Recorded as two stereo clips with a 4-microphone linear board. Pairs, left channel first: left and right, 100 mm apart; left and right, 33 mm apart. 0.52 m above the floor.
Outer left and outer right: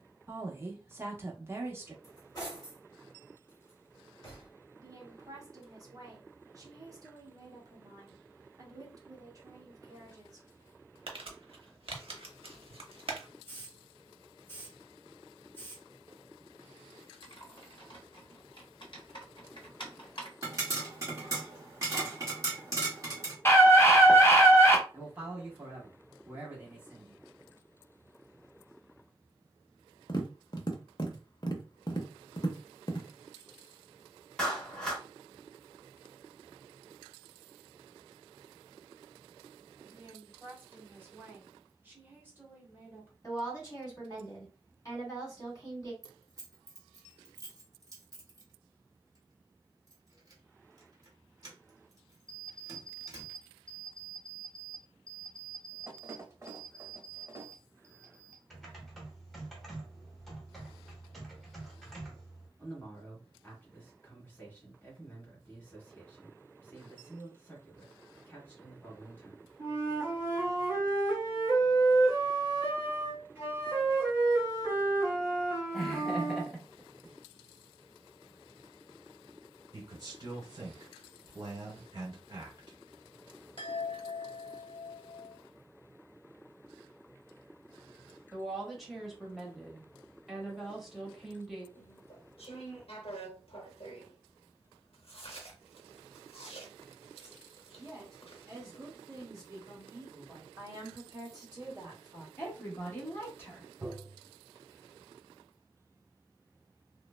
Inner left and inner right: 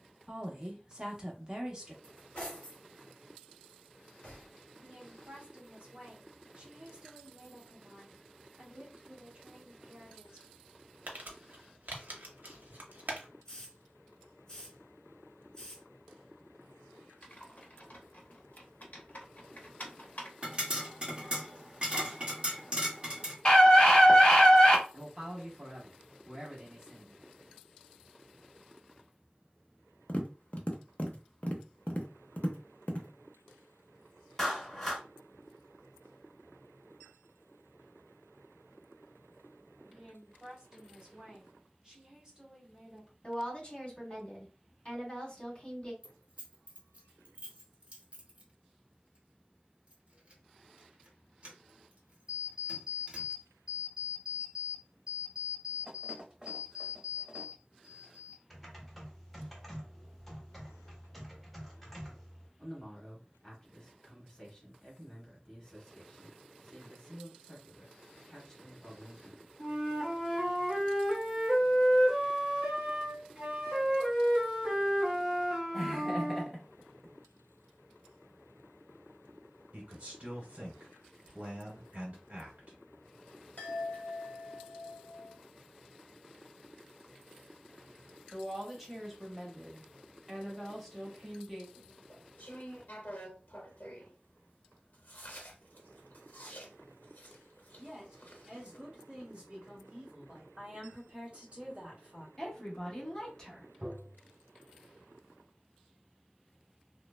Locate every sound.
0.3 s a woman speaking: 25° right (ahead or behind), 0.7 m
2.0 s cutlery clinking: 40° left (ahead or behind), 1.0 m
4.8 s a woman speaking: 35° right (ahead or behind), 0.9 m
11.1 s crumpling: 70° right (ahead or behind), 0.6 m
13.4 s a hiss: 25° left (ahead or behind), 0.9 m
17.2 s typing on a keyboard: 55° left (ahead or behind), 0.9 m
20.4 s a pop: 30° right (ahead or behind), 1.4 m
23.4 s a scream: 25° left (ahead or behind), 0.7 m
24.9 s a man speaking: 15° right (ahead or behind), 1.0 m
30.1 s tapping: 45° left (ahead or behind), 0.5 m
34.4 s a clap: 10° left (ahead or behind), 1.0 m
39.8 s a woman speaking: 20° right (ahead or behind), 1.1 m
43.2 s a woman speaking: 35° left (ahead or behind), 1.6 m
46.0 s keys jangling: 35° right (ahead or behind), 0.9 m
52.3 s an alarm clock: 30° right (ahead or behind), 0.7 m
58.5 s typing on a keyboard: centre (ahead or behind), 0.8 m
62.6 s a man speaking: 15° left (ahead or behind), 1.6 m
69.6 s a flute: 25° right (ahead or behind), 1.5 m
75.7 s laughter: centre (ahead or behind), 0.6 m
79.7 s a man speaking: 50° right (ahead or behind), 1.2 m
83.6 s a chime: 60° left (ahead or behind), 0.8 m
88.3 s a woman speaking: centre (ahead or behind), 1.0 m
91.8 s chewing: 75° left (ahead or behind), 0.7 m
97.8 s a man speaking: 35° right (ahead or behind), 1.5 m
100.6 s a woman speaking: 40° right (ahead or behind), 1.2 m
102.4 s a woman speaking: 20° left (ahead or behind), 0.8 m
103.8 s tapping: 25° right (ahead or behind), 1.4 m